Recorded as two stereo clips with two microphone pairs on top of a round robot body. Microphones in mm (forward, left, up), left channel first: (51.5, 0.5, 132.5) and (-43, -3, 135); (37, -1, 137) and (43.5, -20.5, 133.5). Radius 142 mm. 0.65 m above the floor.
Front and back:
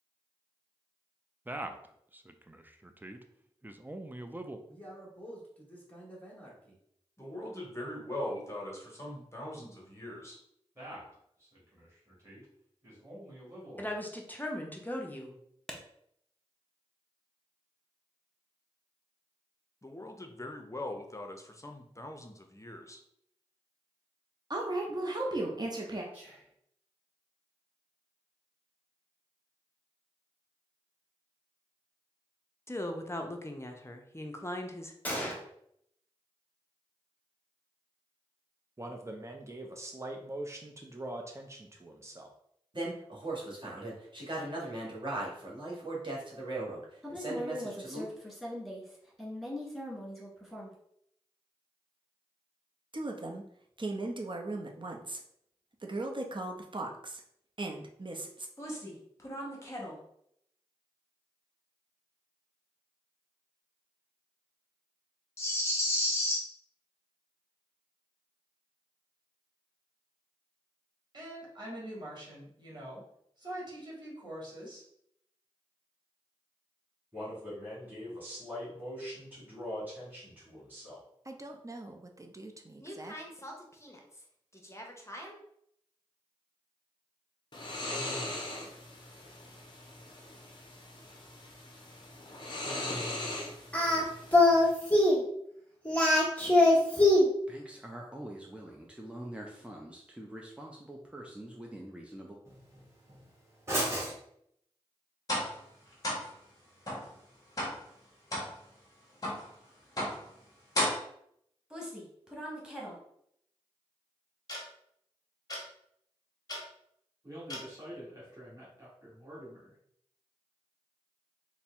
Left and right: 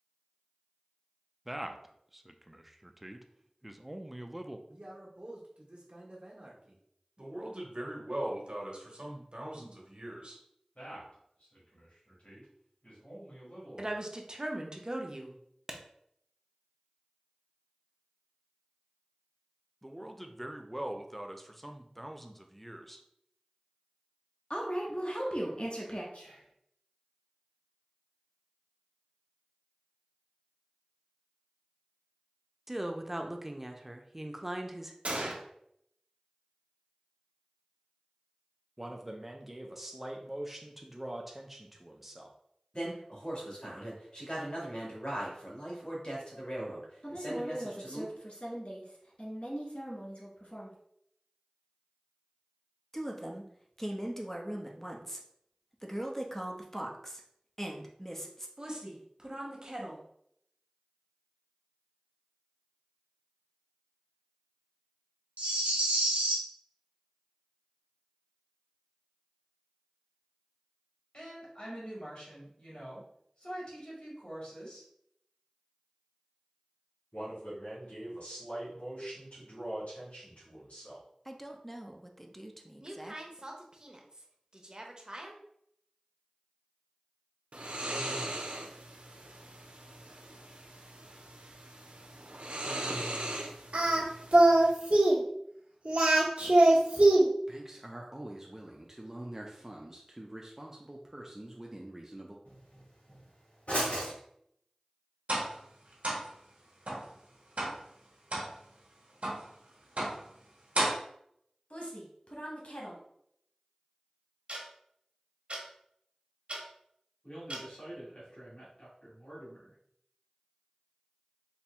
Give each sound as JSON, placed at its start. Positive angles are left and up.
{"t": 1.4, "sound": "a man speaking", "azimuth_deg": -120, "distance_m": 0.5}
{"t": 4.7, "sound": "a man speaking", "azimuth_deg": -70, "distance_m": 1.3}
{"t": 7.2, "sound": "a man speaking", "azimuth_deg": -55, "distance_m": 1.3}
{"t": 10.8, "sound": "a man speaking", "azimuth_deg": 120, "distance_m": 2.0}
{"t": 13.8, "sound": "a woman speaking", "azimuth_deg": -60, "distance_m": 0.8}
{"t": 15.7, "sound": "a clap", "azimuth_deg": -75, "distance_m": 0.7}
{"t": 19.8, "sound": "a man speaking", "azimuth_deg": 15, "distance_m": 0.6}
{"t": 24.5, "sound": "a woman speaking", "azimuth_deg": 145, "distance_m": 0.7}
{"t": 26.1, "sound": "whispering", "azimuth_deg": 105, "distance_m": 1.8}
{"t": 32.7, "sound": "a woman speaking", "azimuth_deg": -25, "distance_m": 0.6}
{"t": 35.0, "sound": "a gunshot", "azimuth_deg": -70, "distance_m": 0.8}
{"t": 38.8, "sound": "a man speaking", "azimuth_deg": -130, "distance_m": 0.6}
{"t": 42.7, "sound": "a man speaking", "azimuth_deg": 155, "distance_m": 1.6}
{"t": 47.0, "sound": "a woman speaking", "azimuth_deg": 95, "distance_m": 1.5}
{"t": 52.9, "sound": "a woman speaking", "azimuth_deg": -170, "distance_m": 0.7}
{"t": 58.6, "sound": "a woman speaking", "azimuth_deg": -45, "distance_m": 1.3}
{"t": 65.4, "sound": "a rattle", "azimuth_deg": -60, "distance_m": 0.6}
{"t": 71.1, "sound": "a woman speaking", "azimuth_deg": 150, "distance_m": 2.0}
{"t": 77.1, "sound": "a man speaking", "azimuth_deg": 110, "distance_m": 1.9}
{"t": 81.2, "sound": "a woman speaking", "azimuth_deg": -155, "distance_m": 0.6}
{"t": 82.8, "sound": "a woman speaking", "azimuth_deg": -45, "distance_m": 1.0}
{"t": 87.5, "sound": "snoring", "azimuth_deg": -40, "distance_m": 0.6}
{"t": 93.7, "sound": "singing", "azimuth_deg": -75, "distance_m": 1.1}
{"t": 97.5, "sound": "a man speaking", "azimuth_deg": -105, "distance_m": 0.6}
{"t": 102.5, "sound": "a pop", "azimuth_deg": 120, "distance_m": 2.0}
{"t": 105.3, "sound": "tapping", "azimuth_deg": -50, "distance_m": 0.9}
{"t": 111.7, "sound": "a woman speaking", "azimuth_deg": 100, "distance_m": 1.3}
{"t": 114.5, "sound": "ticking", "azimuth_deg": -45, "distance_m": 1.1}
{"t": 117.2, "sound": "a man speaking", "azimuth_deg": 140, "distance_m": 1.7}